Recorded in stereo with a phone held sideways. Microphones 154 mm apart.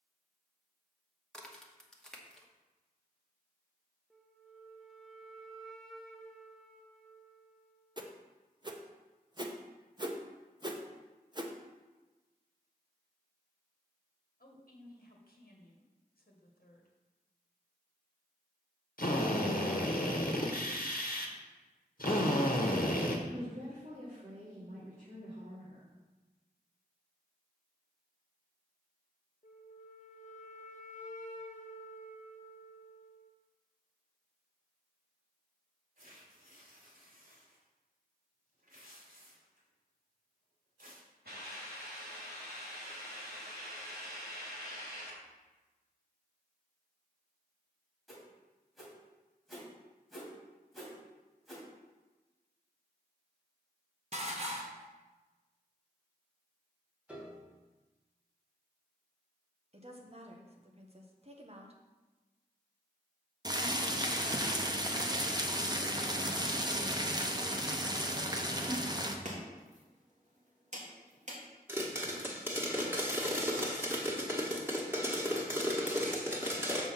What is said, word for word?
Oh, Annie, how can you? Said the third. He was dreadfully afraid he might return to harm her. It doesn't matter, said the princess. Take him out.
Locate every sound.
1.3 s a crack: 5° left (ahead or behind), 1.0 m
4.1 s a flute: 5° left (ahead or behind), 0.7 m
8.0 s a whoosh: 30° right (ahead or behind), 0.7 m
14.4 s a woman speaking: 70° left (ahead or behind), 1.5 m
19.0 s a drill: 65° left (ahead or behind), 1.1 m
23.3 s a woman speaking: 45° right (ahead or behind), 2.5 m
29.4 s a flute: 50° left (ahead or behind), 0.9 m
36.0 s tearing paper: 65° right (ahead or behind), 2.5 m
41.2 s a hiss: 75° right (ahead or behind), 3.5 m
48.1 s a whoosh: centre (ahead or behind), 2.5 m
54.1 s dishes clattering: 45° right (ahead or behind), 0.9 m
57.1 s a piano: 5° right (ahead or behind), 1.3 m
59.7 s a woman speaking: 40° right (ahead or behind), 1.2 m
63.5 s boiling: 25° right (ahead or behind), 0.8 m
69.2 s chopping: 50° right (ahead or behind), 1.7 m
71.7 s a pop: 15° right (ahead or behind), 1.2 m